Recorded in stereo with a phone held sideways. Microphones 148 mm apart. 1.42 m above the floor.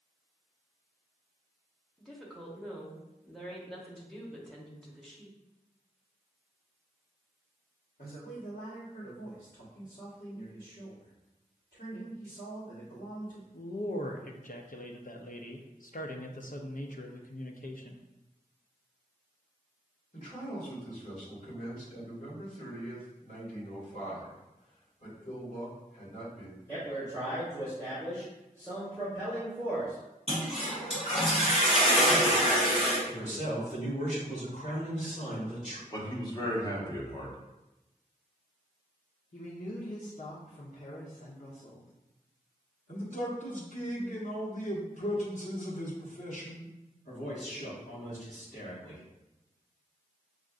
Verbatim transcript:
Difficult, no. There ain't nothing to do but tending to the sheep. Presently the latter heard a voice talking softly near his shoulder. Turning, he saw that it belonged to... Lord, ejaculated that lady, starting at the sudden nature of the communication. The trials with this vessel commenced on November thirtieth, nineteen oh five, but ill luck had not been... Hitler tried to establish some propelling force. For himself, the new worship was a crowning sign of the truth. But he was very happy at heart. He renewed his stock from Paris and Brussels. And the doctor's gig and all the appurtenances of his profession. Her voice shook almost hysterically.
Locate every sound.
2.0 s a woman speaking: centre (ahead or behind), 1.1 m
8.0 s a man speaking: 70° left (ahead or behind), 1.2 m
13.5 s a man speaking: 70° left (ahead or behind), 0.5 m
20.1 s a man speaking: 55° left (ahead or behind), 1.9 m
26.7 s a man speaking: 20° left (ahead or behind), 1.7 m
30.3 s a toilet flushing: 45° left (ahead or behind), 1.9 m
33.1 s a man speaking: 55° left (ahead or behind), 1.4 m
35.9 s a man speaking: 25° left (ahead or behind), 1.1 m
39.3 s a man speaking: 60° left (ahead or behind), 0.9 m
42.9 s a man speaking: 55° left (ahead or behind), 1.1 m
47.1 s a man speaking: 55° left (ahead or behind), 1.5 m